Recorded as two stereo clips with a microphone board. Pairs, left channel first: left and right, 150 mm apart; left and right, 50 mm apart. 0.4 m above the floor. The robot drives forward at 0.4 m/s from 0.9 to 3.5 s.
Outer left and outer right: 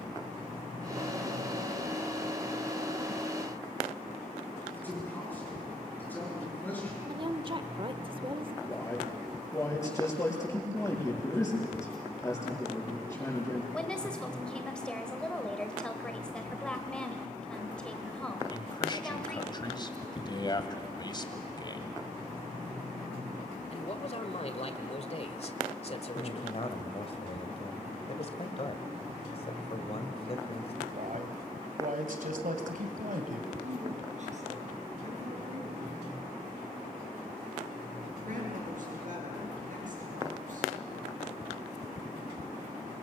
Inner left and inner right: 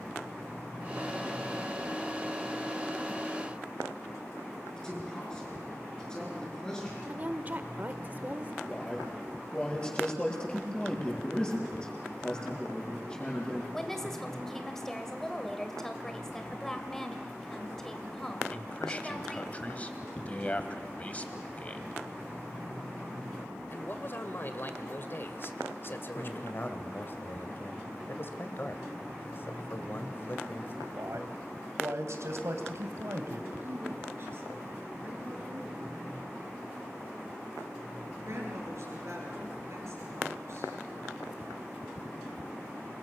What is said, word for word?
Why, it just likes to keep flying paper, isn't it? Asked Uncle Woody, trying again. When Missus Fulton came upstairs a little later to tell Grace that her black mammy had come to take her home, she found three countries the day after the baseball game. And what was our money like in those days? Said Sir Richard. It came out on most of it. It was quite dark, except for one flickering fly. Why, it's just likes to keep flying paper.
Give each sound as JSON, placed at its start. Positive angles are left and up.
{"t": 4.8, "sound": "a man speaking", "side_deg": 10, "distance_m": 7.0}
{"t": 7.1, "sound": "a woman speaking", "side_deg": -35, "distance_m": 0.9}
{"t": 8.7, "sound": "a man speaking", "side_deg": 20, "distance_m": 7.5}
{"t": 13.7, "sound": "a woman speaking", "side_deg": 5, "distance_m": 1.7}
{"t": 18.5, "sound": "a man speaking", "side_deg": 30, "distance_m": 2.0}
{"t": 23.7, "sound": "a man speaking", "side_deg": 45, "distance_m": 1.6}
{"t": 26.1, "sound": "a man speaking", "side_deg": 45, "distance_m": 2.0}
{"t": 30.9, "sound": "a man speaking", "side_deg": -60, "distance_m": 2.5}
{"t": 33.6, "sound": "a man speaking", "side_deg": -50, "distance_m": 5.5}
{"t": 38.2, "sound": "a woman speaking", "side_deg": -65, "distance_m": 6.5}